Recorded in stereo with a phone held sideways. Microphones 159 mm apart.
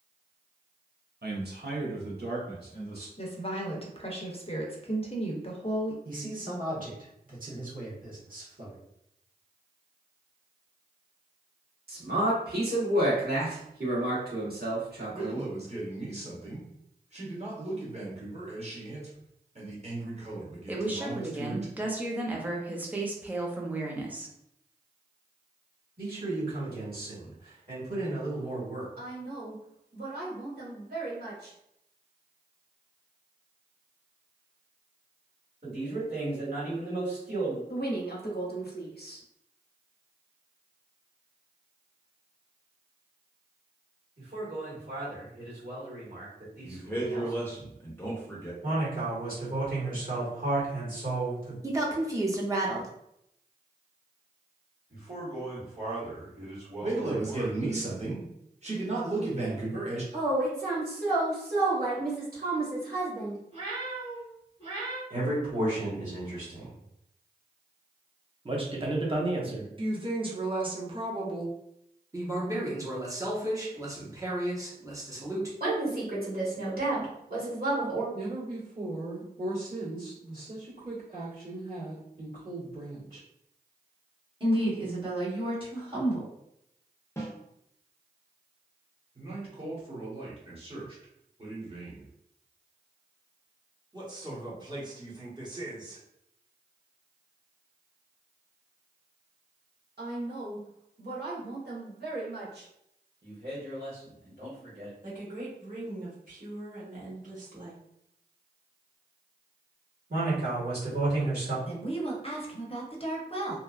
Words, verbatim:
I am tired of the darkness and the s- This violent oppression of spirits continued the whole. He sees some object that's in his way of business floating. Smart piece of work, that, he remarked to himself, chuckling. Nicola is getting me something. She did not look at Vancouver as she answered, and the angry color began It to was Sherwood rise to her again, t- dustier than ever, his face pale from weariness. Be sure you come again soon and put in a little more work. I know, but I want them very much. But these were things that not even the most skilled. The winning of the Golden Fleece. Before going farther, it is well to remark that these You've had your rules. lesson, and don't forget. Monica was devoting herself heart and soul to. He felt confused and rattled. Before going farther, it is well Nicola to was remark. getting me something. She did not look at Vancouver as. Oh, it sounds so, so like Missus Thomas's husband. Every portion is interesting. Much depended upon the answer. Few things were less improbable. The barbarians were less selfish, less imperious, less dissolute. One of the secrets of this, no doubt, was his love of order. Never before or since was such a quick action had in Cold Branch. Indeed, Isabella, you are too humble. The knight called for a light and searched, but in vain. What sort of a place do you think this is? I know, but I want them very much. You've had your lesson, and don't forget. Like a great ring of pure and endless light. Monica was devoting herself. Then we will ask him about the dark well.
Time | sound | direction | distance
1.2 | a man speaking | 75° right (ahead or behind) | 0.7 m
3.2 | a woman speaking | 35° left (ahead or behind) | 0.6 m
6.0 | a man speaking | 55° right (ahead or behind) | 1.2 m
11.9 | a man speaking | 75° right (ahead or behind) | 1.2 m
15.1 | a man speaking | 40° right (ahead or behind) | 0.9 m
20.7 | a woman speaking | 10° right (ahead or behind) | 0.6 m
26.0 | a man speaking | 65° right (ahead or behind) | 1.7 m
29.0 | a woman speaking | 75° right (ahead or behind) | 1.2 m
35.6 | a man speaking | 85° right | 1.8 m
37.7 | a woman speaking | 75° left (ahead or behind) | 0.7 m
44.2 | a man speaking | 75° right (ahead or behind) | 1.5 m
46.6 | a man speaking | 15° left (ahead or behind) | 0.6 m
48.6 | a man speaking | 60° right (ahead or behind) | 1.6 m
51.6 | a woman speaking | 20° right (ahead or behind) | 0.5 m
54.9 | a man speaking | 75° right (ahead or behind) | 1.7 m
56.8 | a man speaking | 45° right (ahead or behind) | 1.0 m
60.1 | a woman speaking | 65° right (ahead or behind) | 1.5 m
63.5 | a cat meowing | 35° right (ahead or behind) | 1.7 m
65.1 | a man speaking | 50° right (ahead or behind) | 1.2 m
68.5 | a man speaking | 35° right (ahead or behind) | 0.7 m
69.8 | a woman speaking | 30° right (ahead or behind) | 0.7 m
72.1 | a man speaking | 20° right (ahead or behind) | 0.8 m
75.6 | a woman speaking | 65° right (ahead or behind) | 1.3 m
78.1 | a woman speaking | 70° right (ahead or behind) | 1.4 m
84.4 | a woman speaking | 30° right (ahead or behind) | 1.3 m
87.2 | a snare drum | 15° left (ahead or behind) | 0.7 m
89.2 | a man speaking | 35° right (ahead or behind) | 1.1 m
93.9 | a man speaking | 25° right (ahead or behind) | 1.0 m
100.0 | a woman speaking | 85° right | 1.1 m
103.2 | a man speaking | 75° right (ahead or behind) | 1.5 m
105.0 | a woman speaking | 55° right (ahead or behind) | 1.3 m
110.1 | a man speaking | 80° right | 1.6 m
111.7 | a woman speaking | 35° left (ahead or behind) | 0.7 m